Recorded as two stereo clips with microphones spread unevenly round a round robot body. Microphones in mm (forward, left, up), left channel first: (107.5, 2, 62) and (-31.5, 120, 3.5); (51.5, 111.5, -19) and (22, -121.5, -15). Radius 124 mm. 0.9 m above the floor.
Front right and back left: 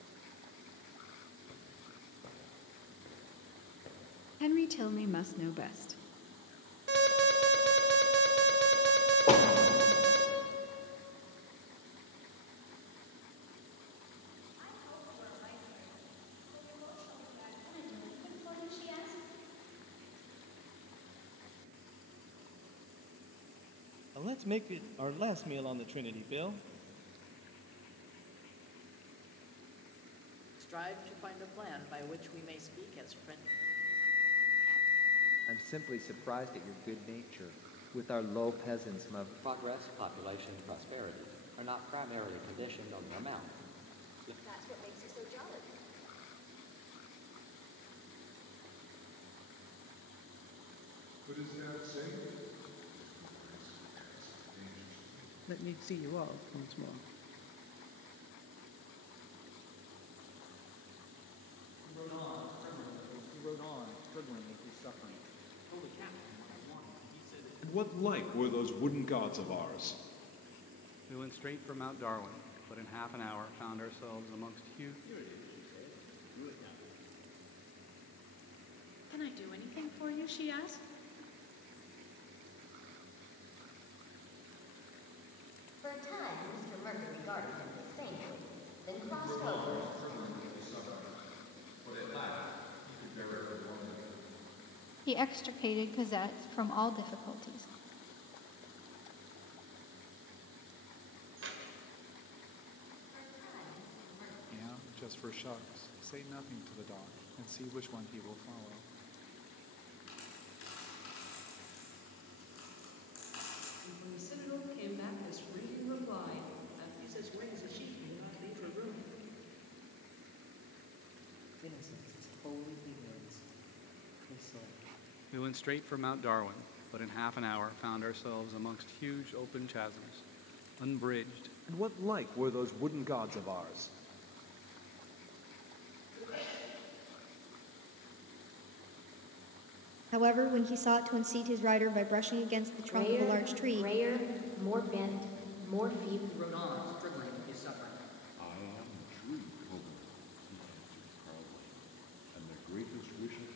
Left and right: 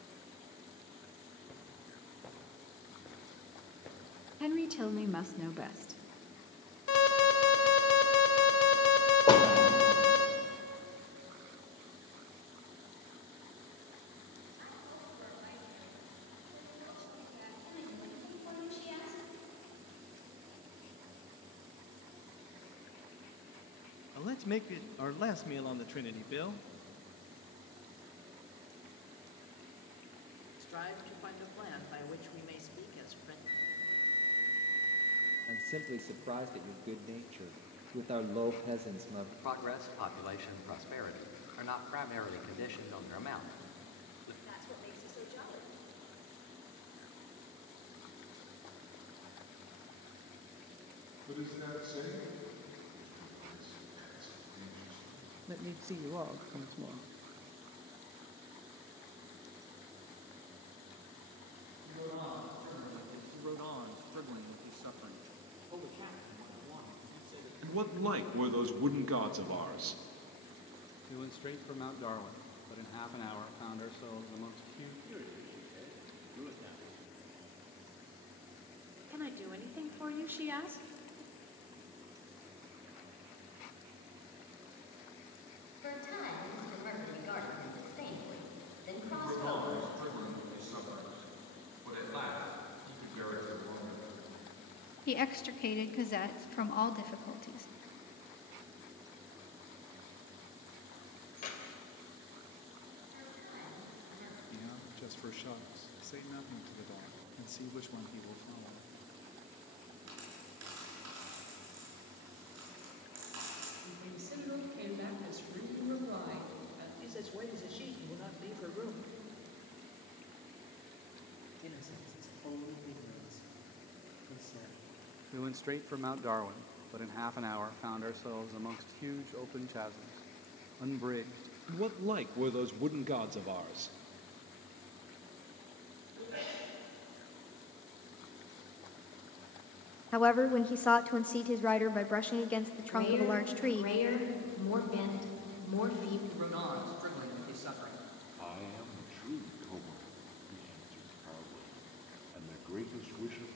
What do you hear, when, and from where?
1.5 s footsteps: 5° right, 4 m
4.4 s a woman speaking: 15° right, 0.8 m
6.9 s an alarm: 120° left, 2.5 m
9.3 s a door slam: 10° left, 3 m
14.6 s a woman speaking: 55° right, 6 m
17.6 s a woman speaking: 20° left, 5.5 m
24.1 s a man speaking: 115° left, 0.7 m
30.6 s a man speaking: 55° left, 2 m
33.5 s a flute: 15° left, 5.5 m
35.5 s a man speaking: 145° right, 0.6 m
39.4 s a man speaking: 85° left, 1.8 m
44.4 s a woman speaking: 40° left, 4 m
51.3 s a man speaking: 170° right, 5 m
55.5 s a man speaking: 20° right, 0.8 m
61.9 s a man speaking: 40° right, 5 m
63.3 s a man speaking: 120° right, 0.9 m
65.7 s a man speaking: 30° right, 2.5 m
67.6 s a man speaking: 95° right, 1.2 m
71.1 s a man speaking: 75° left, 0.9 m
75.1 s a man speaking: 20° right, 1.7 m
79.1 s a woman speaking: 15° right, 1.9 m
85.8 s a woman speaking: 30° left, 5 m
89.1 s a man speaking: 110° right, 8 m
95.1 s a woman speaking: 30° left, 1.3 m
101.4 s keys jangling: 145° left, 2.5 m
103.1 s a woman speaking: 45° right, 6 m
104.5 s a man speaking: 55° left, 1.2 m
110.1 s a dropped coin: 80° right, 5.5 m
113.8 s a woman speaking: 50° right, 4.5 m
117.0 s a man speaking: 175° left, 3 m
121.6 s a man speaking: 30° left, 1.8 m
125.3 s a man speaking: 25° right, 0.5 m
131.7 s a man speaking: 155° right, 0.5 m
136.2 s a sneeze: 60° right, 5.5 m
140.1 s a woman speaking: 165° left, 0.8 m
142.9 s a woman speaking: 65° left, 3.5 m
146.3 s a man speaking: 85° right, 2.5 m
148.4 s a man speaking: 10° right, 1.7 m